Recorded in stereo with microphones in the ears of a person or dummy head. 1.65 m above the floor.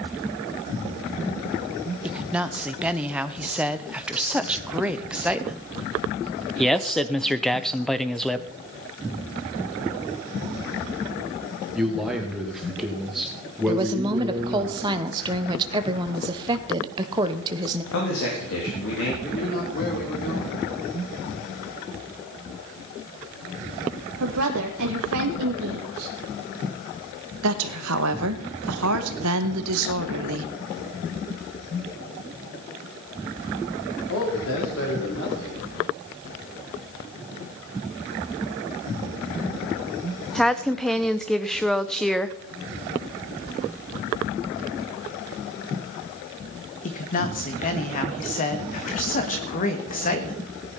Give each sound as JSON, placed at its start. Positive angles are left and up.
{"t": 2.0, "sound": "a woman speaking", "side_deg": -5, "distance_m": 0.9}
{"t": 6.6, "sound": "a man speaking", "side_deg": 5, "distance_m": 0.9}
{"t": 11.8, "sound": "a man speaking", "side_deg": 0, "distance_m": 2.5}
{"t": 13.7, "sound": "a woman speaking", "side_deg": -25, "distance_m": 1.2}
{"t": 17.9, "sound": "a man speaking", "side_deg": 70, "distance_m": 3.5}
{"t": 19.2, "sound": "a man speaking", "side_deg": 55, "distance_m": 4.0}
{"t": 24.2, "sound": "a woman speaking", "side_deg": -75, "distance_m": 1.6}
{"t": 27.4, "sound": "a woman speaking", "side_deg": -75, "distance_m": 1.7}
{"t": 34.1, "sound": "a man speaking", "side_deg": 70, "distance_m": 3.5}
{"t": 40.4, "sound": "a woman speaking", "side_deg": 5, "distance_m": 0.8}
{"t": 46.8, "sound": "a woman speaking", "side_deg": 40, "distance_m": 2.0}